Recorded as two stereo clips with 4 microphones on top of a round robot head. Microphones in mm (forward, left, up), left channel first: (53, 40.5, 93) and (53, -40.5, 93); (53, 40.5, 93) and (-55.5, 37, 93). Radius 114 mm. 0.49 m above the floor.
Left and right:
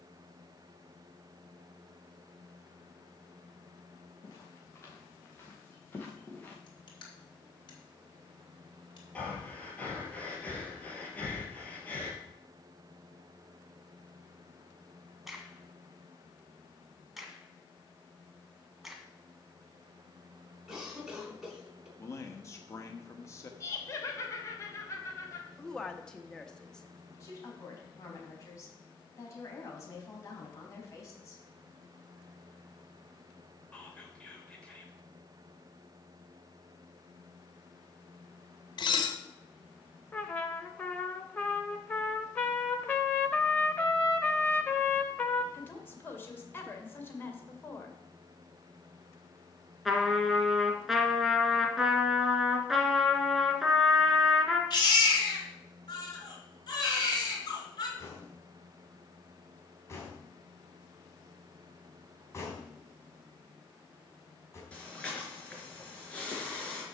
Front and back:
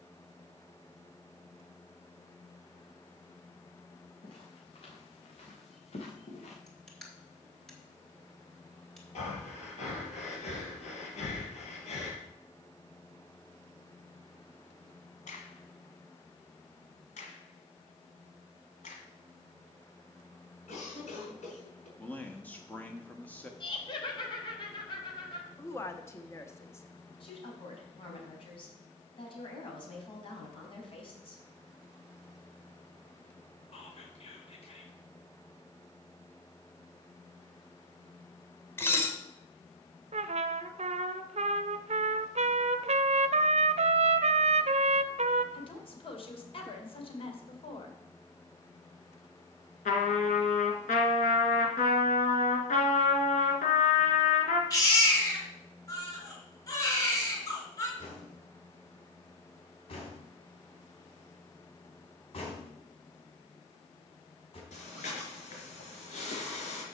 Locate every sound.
4.2 s footsteps: 40° left, 4 m; by 6.6 s 20° left, 4 m
6.7 s crushing: 85° left, 3.5 m
9.2 s breathing: 20° left, 4 m
15.3 s a crack: 5° right, 2 m
20.7 s a cough: straight ahead, 5.5 m
22.0 s a man speaking: 70° left, 1.3 m
23.6 s laughter: 40° left, 3 m
25.6 s a woman speaking: 20° left, 1.1 m
27.2 s a woman speaking: 40° left, 4 m
33.7 s whispering: 15° left, 3 m
38.8 s dishes clattering: 70° left, 1.4 m
40.1 s a trumpet: 160° left, 0.7 m
45.5 s a woman speaking: 30° left, 3 m
49.9 s a trumpet: 5° right, 1.8 m
54.7 s a baby crying: 60° left, 5.5 m
58.0 s knocking: 35° left, 3.5 m
64.7 s breathing: 15° left, 5 m